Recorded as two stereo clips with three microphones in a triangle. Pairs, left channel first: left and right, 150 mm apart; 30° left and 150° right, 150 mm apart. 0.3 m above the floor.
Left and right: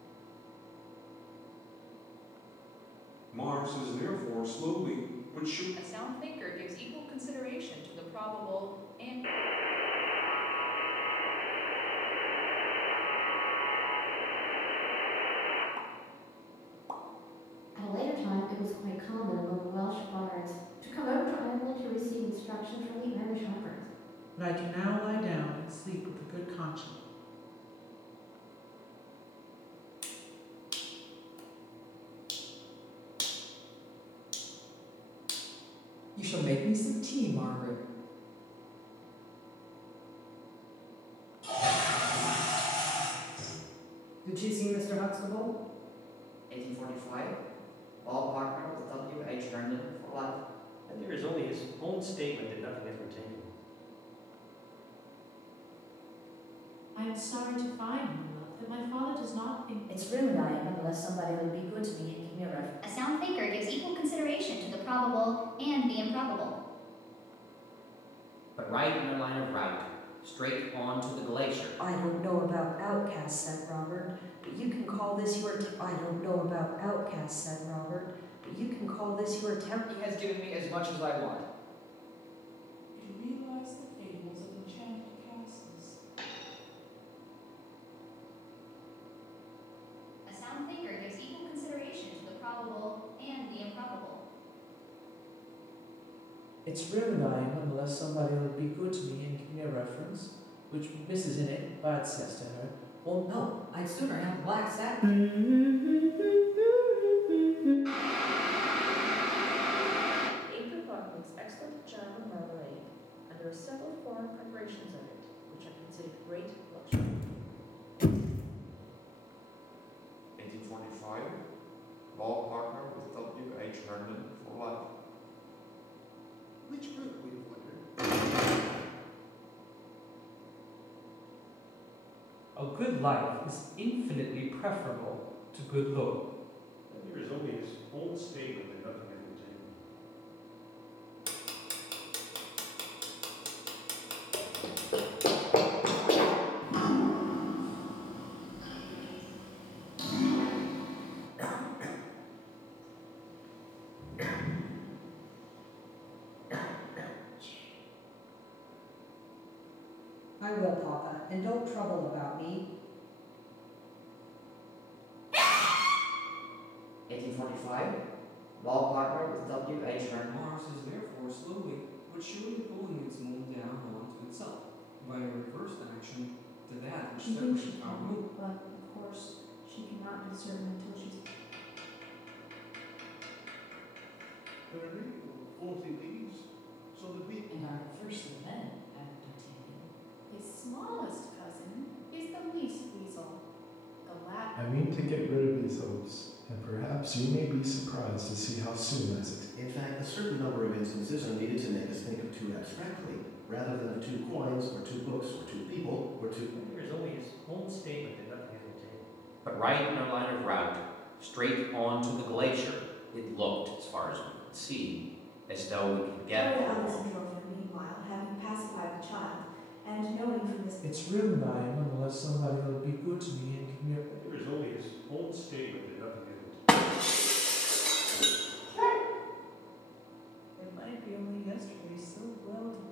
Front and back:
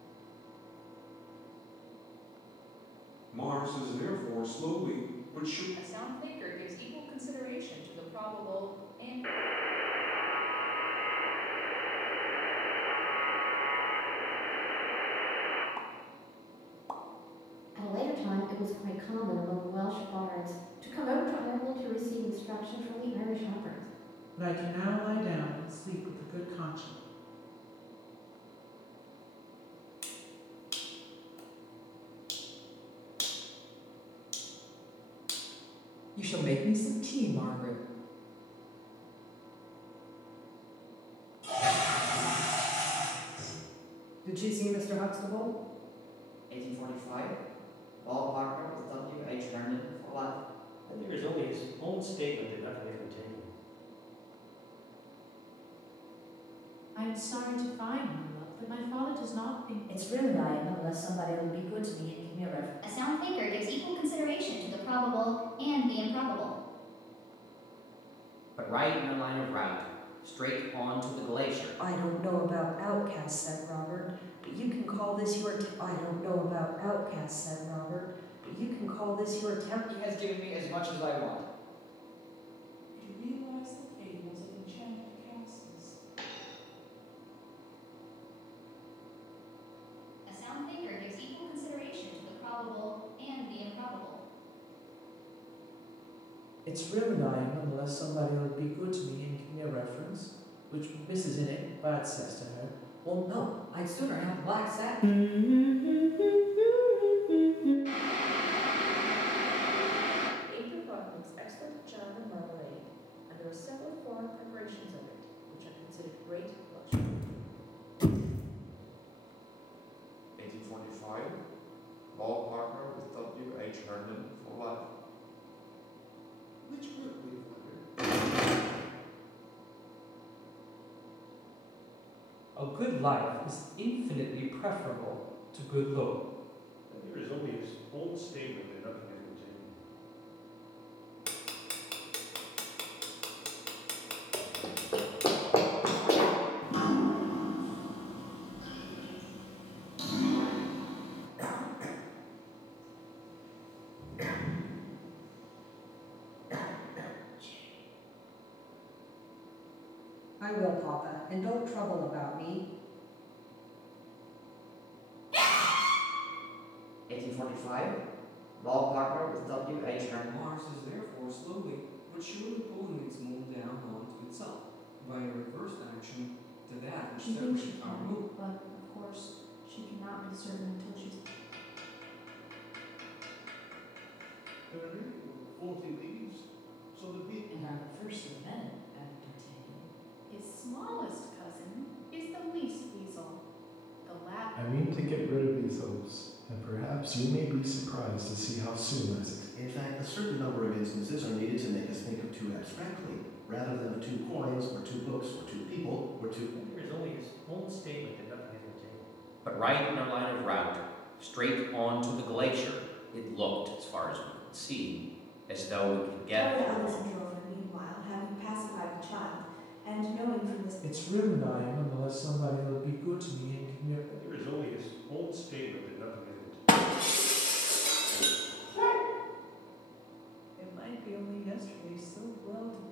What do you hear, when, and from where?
3.3 s a man speaking: 30° left, 1.4 m
5.8 s a woman speaking: 170° right, 0.9 m
9.2 s a buzzer: 110° left, 0.6 m
15.8 s a pop: 65° right, 0.6 m
17.8 s a woman speaking: 125° left, 1.4 m
24.4 s a woman speaking: 175° right, 1.3 m
30.0 s a finger snap: 80° left, 0.7 m
36.2 s a woman speaking: 45° right, 1.1 m
41.4 s a toilet flushing: 85° left, 1.7 m
44.2 s a woman speaking: 130° left, 1.3 m
46.5 s a man speaking: 10° left, 1.9 m
50.9 s a man speaking: 5° right, 1.5 m
57.0 s a woman speaking: 85° right, 1.4 m
59.9 s a woman speaking: 35° right, 2.0 m
62.8 s a woman speaking: 5° left, 1.4 m
68.6 s a man speaking: 75° left, 1.3 m
71.8 s a woman speaking: 50° right, 1.0 m
75.8 s a woman speaking: 170° right, 1.1 m
79.9 s a man speaking: 15° right, 1.3 m
82.9 s a woman speaking: 55° left, 1.8 m
86.2 s a dropped coin: 40° left, 1.2 m
90.3 s a woman speaking: 25° left, 1.9 m
96.7 s a woman speaking: 105° right, 1.1 m
103.3 s a man speaking: 115° right, 1.4 m
105.0 s singing: 25° right, 0.5 m
107.8 s boiling: straight ahead, 0.8 m
110.4 s a woman speaking: 125° right, 1.0 m
116.9 s a thud: 90° left, 0.5 m
120.4 s a man speaking: 50° left, 0.9 m
126.7 s a man speaking: 5° left, 1.5 m
128.0 s a rattle: 75° right, 0.7 m
132.6 s a man speaking: 150° right, 1.0 m
136.9 s a man speaking: 45° right, 1.3 m
141.3 s ticking: 50° right, 0.6 m
144.3 s running footsteps: 105° left, 0.6 m; by 146.4 s 70° left, 1.6 m
146.6 s dripping: 70° left, 0.7 m
151.4 s a cough: 160° left, 1.0 m
157.4 s whispering: 65° left, 1.5 m
160.4 s a woman speaking: 100° left, 1.9 m
165.3 s a scream: 15° right, 1.7 m
167.1 s a man speaking: 110° left, 1.8 m
170.3 s a man speaking: 115° right, 2.0 m
177.2 s a woman speaking: 85° left, 2 m
181.2 s ticking: 80° right, 1.1 m
184.7 s a man speaking: 95° right, 1.9 m
187.5 s a woman speaking: 45° left, 2 m
190.3 s a woman speaking: 105° left, 1.0 m
194.6 s a man speaking: 140° left, 1.0 m
199.6 s a man speaking: 70° right, 1.3 m
206.6 s a man speaking: 145° left, 1.3 m
209.4 s a man speaking: 60° right, 1.0 m
216.3 s a woman speaking: 50° left, 2 m
220.8 s a woman speaking: 120° right, 1.7 m
224.1 s a man speaking: 65° right, 1.2 m
226.7 s breaking glass: 10° left, 0.7 m
230.6 s a woman speaking: 110° left, 1.0 m